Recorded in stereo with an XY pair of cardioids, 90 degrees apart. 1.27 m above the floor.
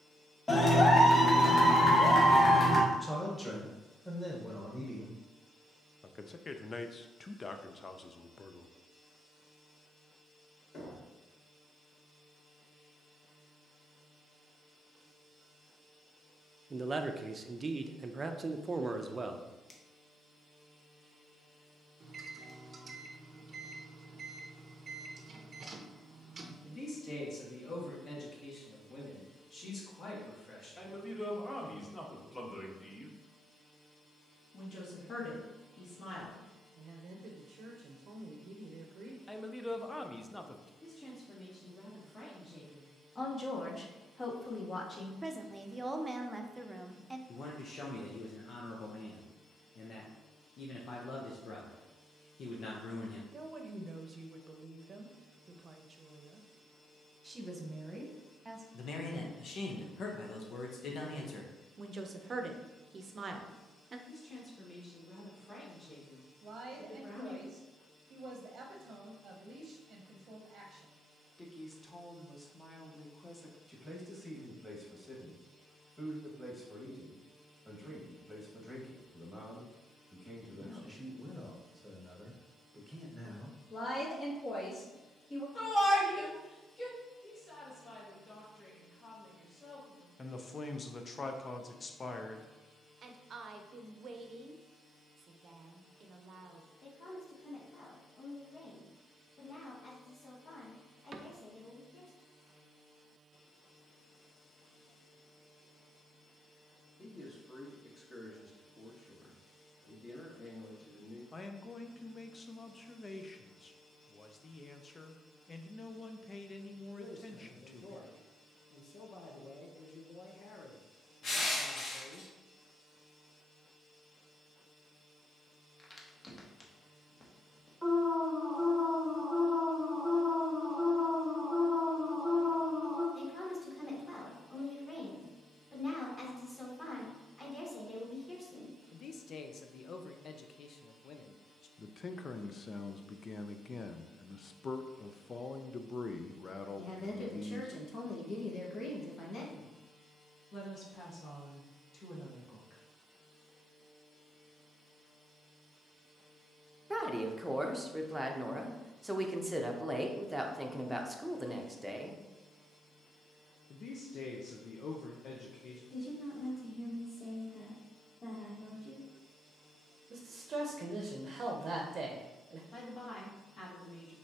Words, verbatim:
Child train, and then went on eating. On consecutive nights, two doctors' houses were burgled. In the latter case, indeed, and perhaps in the former as well. In these days of the over-education of women, she's quite refreshing. I'm the leader of armies, not a plundering thief. When Joseph heard it, he smiled. And entered the church and told me to give you their grief. I'm a leader of armies, not a... This transformation rather frightened Jacob. On George, hopefully watching. Presently, the old man left the room and... He wanted to show me that he was an honorable man, and that, even if I loved his brother, he would not ruin him. No one who knows you would believe him, replied Julia. She was married? Asked the marionette, ashamed and hurt by those words, did not answer. When Joseph heard it, he smiled. And this transformation rather frightened Jacob. Wide and poised, he was the epitome of leash and controlled action. Dickie's tone was mildly quizzical. She placed a seat in the place for sitting, food in the place for eating, and drink in the place for drinking, for the man who came to them. She will, said another. We can't now. Lithe and poised, he will... How are you? You're be satisfied with doctoring and cobbling yourself. And the flames of the tripods expired. And I've been waiting, said Dan, in a loud... They promised to come at twelve, only it rained. But now, as it is so fun, I dare say they will be here. He gives brief excursions to Fort Shore. We dinner family to the new... I am going to make some observations, was the answer, and no one paid any more attention to it. And so, by the way, was your boy Harry. Days of the over-education of women. The tinkering sounds began again, and a spurt of falling debris rattled. I have entered the church and told me to give you their greetings if I met you. Let us pass on to another book. Friday, of course, replied Nora, so we can sit up late without thinking about school the next day. These days of the over-education... Did you not want to hear me say that, that I loved you? The stress condition held that day. By the by, out of the major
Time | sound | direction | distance
0.5 | a clap | 30° left | 1.6 m
2.9 | a man speaking | straight ahead | 1.2 m
6.0 | a man speaking | 35° left | 0.5 m
10.7 | knocking | 60° left | 1.7 m
16.7 | a man speaking | 35° right | 0.5 m
19.7 | a finger snap | 50° left | 0.9 m
22.0 | a microwave | 45° right | 0.7 m
26.6 | a man speaking | 45° left | 2 m
30.8 | a man speaking | 15° left | 1.4 m
34.5 | a woman speaking | 65° left | 2 m
36.8 | a woman speaking | 70° right | 0.7 m
39.3 | a man speaking | 10° left | 0.6 m
40.8 | a woman speaking | 20° left | 1.1 m
43.1 | a woman speaking | 35° left | 1.3 m
45.2 | a woman speaking | 25° right | 0.7 m
47.3 | a man speaking | 60° left | 0.8 m
53.3 | a woman speaking | 40° right | 0.8 m
57.2 | a woman speaking | 25° right | 1.1 m
58.7 | a man speaking | 65° left | 1.1 m
61.8 | a woman speaking | 45° right | 0.7 m
64.1 | a woman speaking | 20° left | 1.9 m
66.4 | a woman speaking | 65° right | 0.8 m
71.4 | a woman speaking | 20° left | 1.2 m
73.7 | a man speaking | 5° left | 1.8 m
80.5 | a man speaking | 10° right | 1.0 m
83.7 | a woman speaking | 40° left | 2.0 m
85.5 | a shout | 40° left | 2.0 m
87.2 | a woman speaking | 15° left | 2.5 m
90.2 | a man speaking | 35° left | 0.7 m
93.0 | a woman speaking | 60° right | 0.7 m
96.8 | a woman speaking | 45° left | 1.0 m
101.1 | a cupboard door | 45° right | 0.5 m
107.0 | a man speaking | 30° left | 1.6 m
111.3 | a man speaking | 35° left | 0.6 m
117.0 | a man speaking | 65° left | 0.8 m
121.2 | crushing | 60° left | 1.5 m
125.8 | a crack | 25° left | 1.1 m
127.8 | an alarm | straight ahead | 1.2 m
133.2 | a woman speaking | 20° left | 2.0 m
138.9 | a man speaking | 60° left | 0.6 m
141.8 | a man speaking | 45° left | 0.5 m
146.8 | a woman speaking | 65° left | 1.4 m
150.5 | a woman speaking | 50° left | 1.6 m
156.9 | a woman speaking | 10° right | 0.8 m
163.7 | a man speaking | 65° left | 0.7 m
165.9 | a woman speaking | 20° left | 1.6 m
170.1 | a man speaking | 55° right | 0.7 m
172.7 | a woman speaking | 50° left | 1.9 m